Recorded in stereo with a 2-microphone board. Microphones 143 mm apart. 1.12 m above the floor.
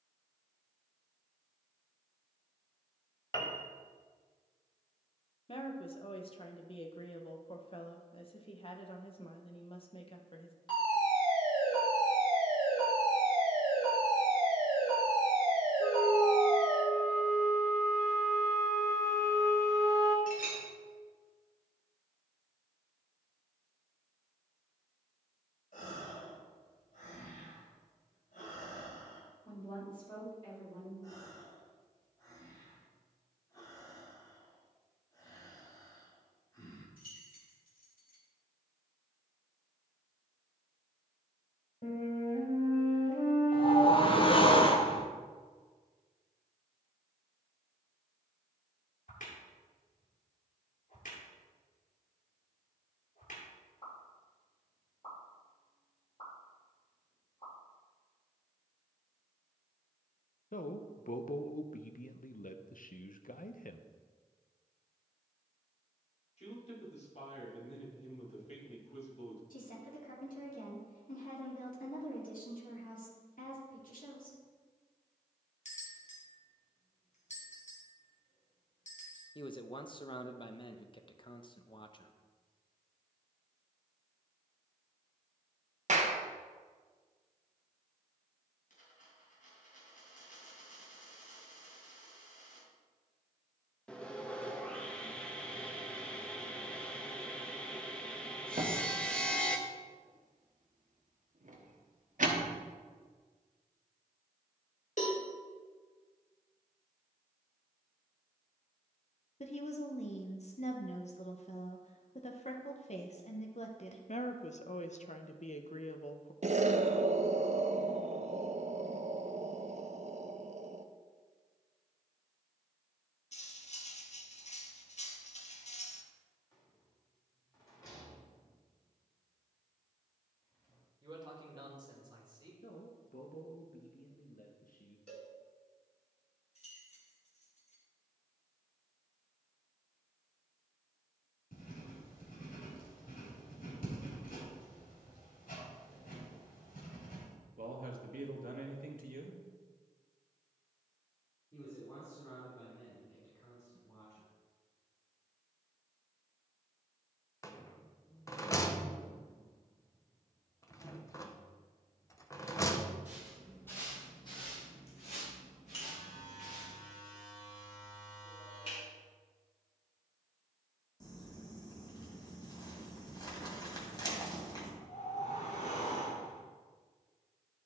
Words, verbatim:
Maverick was always trying to be agreeable, poor fellow, as if he had it on his mind that he must make up for his When Blunt spoke, everyone wheezed. So Bobo obediently let the shoes guide him. She looked into the spire and then at him with a faintly quizzical She sent for the carpenter again and had him build another addition to her house, as the picture shows. He was at once surrounded by men who kept a constant watch on him. But he was a lean, snub-nosed little fellow, with a freckled face and neglected Maverick was always trying to be agreeable. You are talking nonsense, I see. So Bobo obediently let the shoes. Well, has the beetle done anything to you? He was at once surrounded by men who kept a constant watch on him.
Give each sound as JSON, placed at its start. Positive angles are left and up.
{"t": 3.3, "sound": "a piano", "side_deg": 30, "distance_m": 1.3}
{"t": 5.5, "sound": "a woman speaking", "side_deg": 40, "distance_m": 0.9}
{"t": 10.7, "sound": "a fire alarm", "side_deg": 35, "distance_m": 3.5}
{"t": 15.8, "sound": "a flute", "side_deg": 0, "distance_m": 2.0}
{"t": 20.3, "sound": "a clink", "side_deg": 75, "distance_m": 1.8}
{"t": 25.7, "sound": "a gasp", "side_deg": 70, "distance_m": 2.5}
{"t": 29.4, "sound": "a woman speaking", "side_deg": 35, "distance_m": 3.5}
{"t": 31.0, "sound": "a gasp", "side_deg": 25, "distance_m": 1.4}
{"t": 37.0, "sound": "keys jangling", "side_deg": 85, "distance_m": 2.5}
{"t": 41.8, "sound": "a flute", "side_deg": 65, "distance_m": 2.0}
{"t": 43.5, "sound": "a whoosh", "side_deg": 40, "distance_m": 0.7}
{"t": 49.1, "sound": "a crack", "side_deg": 65, "distance_m": 1.9}
{"t": 53.8, "sound": "a pop", "side_deg": 40, "distance_m": 4.0}
{"t": 60.5, "sound": "a man speaking", "side_deg": 70, "distance_m": 0.6}
{"t": 66.4, "sound": "a man speaking", "side_deg": 50, "distance_m": 2.5}
{"t": 69.5, "sound": "a woman speaking", "side_deg": 75, "distance_m": 2.5}
{"t": 75.7, "sound": "a bell", "side_deg": 55, "distance_m": 2.5}
{"t": 79.3, "sound": "a man speaking", "side_deg": 35, "distance_m": 0.6}
{"t": 85.9, "sound": "a clap", "side_deg": -55, "distance_m": 1.0}
{"t": 88.7, "sound": "a dropped coin", "side_deg": 65, "distance_m": 3.5}
{"t": 93.9, "sound": "sawing", "side_deg": 5, "distance_m": 0.9}
{"t": 98.6, "sound": "a door slam", "side_deg": -65, "distance_m": 1.2}
{"t": 105.0, "sound": "a cowbell", "side_deg": 60, "distance_m": 2.0}
{"t": 109.4, "sound": "a woman speaking", "side_deg": 50, "distance_m": 0.7}
{"t": 114.1, "sound": "a woman speaking", "side_deg": 55, "distance_m": 0.7}
{"t": 116.4, "sound": "an explosion", "side_deg": -55, "distance_m": 0.5}
{"t": 123.3, "sound": "cutlery clinking", "side_deg": 55, "distance_m": 0.7}
{"t": 126.5, "sound": "a rattle", "side_deg": 25, "distance_m": 2.5}
{"t": 131.0, "sound": "a man speaking", "side_deg": -30, "distance_m": 1.8}
{"t": 132.6, "sound": "a man speaking", "side_deg": 80, "distance_m": 0.8}
{"t": 135.1, "sound": "a cowbell", "side_deg": 5, "distance_m": 2.0}
{"t": 136.6, "sound": "keys jangling", "side_deg": 50, "distance_m": 2.5}
{"t": 141.5, "sound": "writing", "side_deg": 80, "distance_m": 3.0}
{"t": 147.6, "sound": "a man speaking", "side_deg": -80, "distance_m": 1.3}
{"t": 151.5, "sound": "a man speaking", "side_deg": 20, "distance_m": 3.5}
{"t": 157.4, "sound": "a rattle", "side_deg": 20, "distance_m": 0.6}
{"t": 163.1, "sound": "footsteps", "side_deg": -15, "distance_m": 1.9}
{"t": 165.7, "sound": "a buzzer", "side_deg": 40, "distance_m": 3.0}
{"t": 171.0, "sound": "crumpling", "side_deg": 25, "distance_m": 2.0}
{"t": 174.8, "sound": "a whoosh", "side_deg": 55, "distance_m": 2.0}